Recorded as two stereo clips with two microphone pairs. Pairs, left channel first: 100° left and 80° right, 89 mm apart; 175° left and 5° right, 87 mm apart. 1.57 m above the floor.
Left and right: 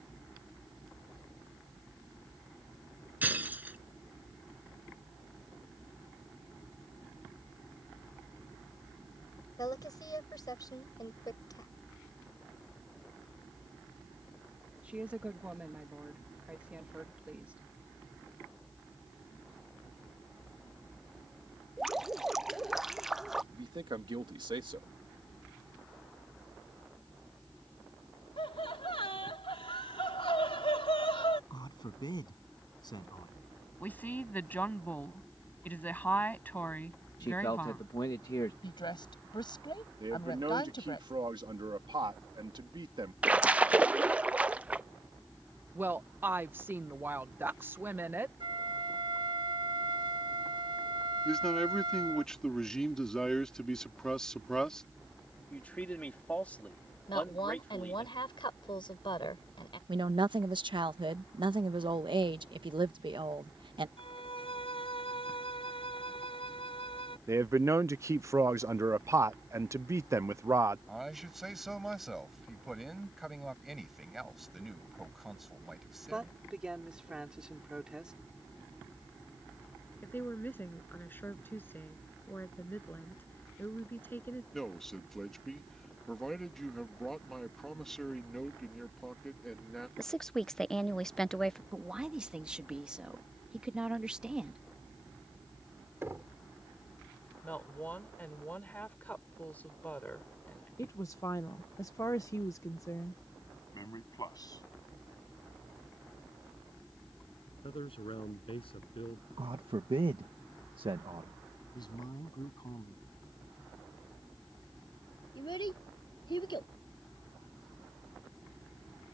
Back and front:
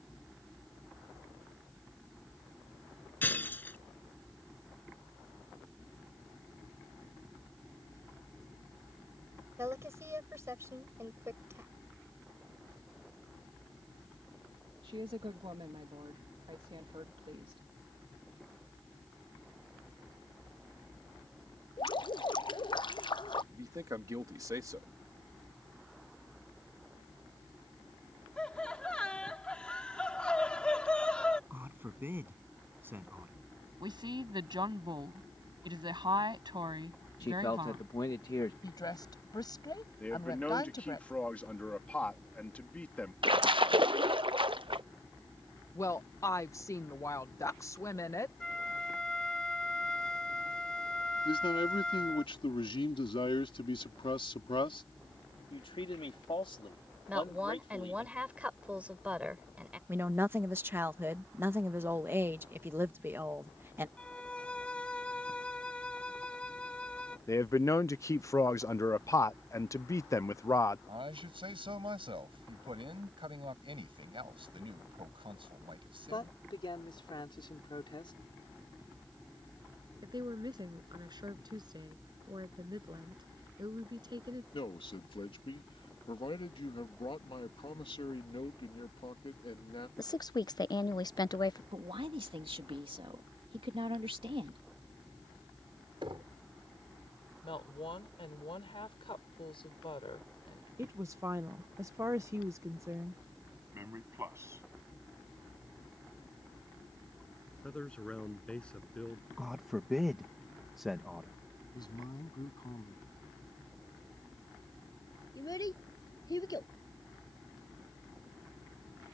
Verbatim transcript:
Delicacy of perception and quick tact. She is a good woman, my lord, cried Sandford, pleased. If you think I'm guilty, say so. God forbid, said Otto. We see the John Bull. It is a high Tory. She felt at the pointed tears. He dressed briskly. They have been known to keep frogs under a pot and to beat them. Well, I've seen the wild ducks swim in it. Is not everything which the regime desires to be suppressed suppressed? You treated me falsely. Not one and one half cupfuls of butter. And we know nothing of his childhood, nothing of his old age, if he lived to be old. And they have been known to keep frogs under a pot and to beat them with rods. I should say so myself. He put in, cutting off anything else the new proconsul might have said. But, began Miss Frances in protest, if they were missing on a Shrove Tuesday or at the Midland, it would be taken as... No, said Fledgeby, provided you have brought my promissory note in your pocket and now... The six weeks they annually spent away from... But why these things should be so, he could not understand. Not one and one half cupfuls of butter. And... It was final, as far as he was concerned. Memory plus. Feathers around base of bill. God forbid, said Otto. His mind grew calmer. You ready? Here we go.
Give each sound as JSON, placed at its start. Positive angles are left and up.
{"t": 3.2, "sound": "breaking glass", "azimuth_deg": -130}
{"t": 9.6, "sound": "a woman speaking", "azimuth_deg": 55}
{"t": 14.8, "sound": "a woman speaking", "azimuth_deg": -5}
{"t": 21.8, "sound": "dripping", "azimuth_deg": -160}
{"t": 23.5, "sound": "a man speaking", "azimuth_deg": -50}
{"t": 28.4, "sound": "laughter", "azimuth_deg": 100}
{"t": 31.5, "sound": "a man speaking", "azimuth_deg": 65}
{"t": 33.8, "sound": "a woman speaking", "azimuth_deg": 30}
{"t": 37.2, "sound": "a man speaking", "azimuth_deg": 140}
{"t": 38.6, "sound": "a woman speaking", "azimuth_deg": 135}
{"t": 40.0, "sound": "a man speaking", "azimuth_deg": -110}
{"t": 43.2, "sound": "a splash", "azimuth_deg": -5}
{"t": 45.8, "sound": "a woman speaking", "azimuth_deg": -135}
{"t": 48.4, "sound": "a flute", "azimuth_deg": -100}
{"t": 51.2, "sound": "a man speaking", "azimuth_deg": -175}
{"t": 55.5, "sound": "a man speaking", "azimuth_deg": 175}
{"t": 57.1, "sound": "a woman speaking", "azimuth_deg": 75}
{"t": 59.9, "sound": "a woman speaking", "azimuth_deg": -65}
{"t": 64.0, "sound": "a violin", "azimuth_deg": 100}
{"t": 67.3, "sound": "a man speaking", "azimuth_deg": -130}
{"t": 70.9, "sound": "a man speaking", "azimuth_deg": 10}
{"t": 76.1, "sound": "a man speaking", "azimuth_deg": -160}
{"t": 80.0, "sound": "a woman speaking", "azimuth_deg": 35}
{"t": 84.5, "sound": "a man speaking", "azimuth_deg": -170}
{"t": 90.0, "sound": "a woman speaking", "azimuth_deg": -170}
{"t": 91.7, "sound": "a man speaking", "azimuth_deg": 0}
{"t": 96.0, "sound": "knocking", "azimuth_deg": -15}
{"t": 97.4, "sound": "a woman speaking", "azimuth_deg": 175}
{"t": 100.8, "sound": "a woman speaking", "azimuth_deg": 50}
{"t": 103.7, "sound": "a man speaking", "azimuth_deg": 55}
{"t": 107.6, "sound": "a man speaking", "azimuth_deg": 100}
{"t": 109.4, "sound": "a man speaking", "azimuth_deg": -90}
{"t": 111.7, "sound": "a man speaking", "azimuth_deg": 140}
{"t": 115.3, "sound": "a child speaking", "azimuth_deg": 135}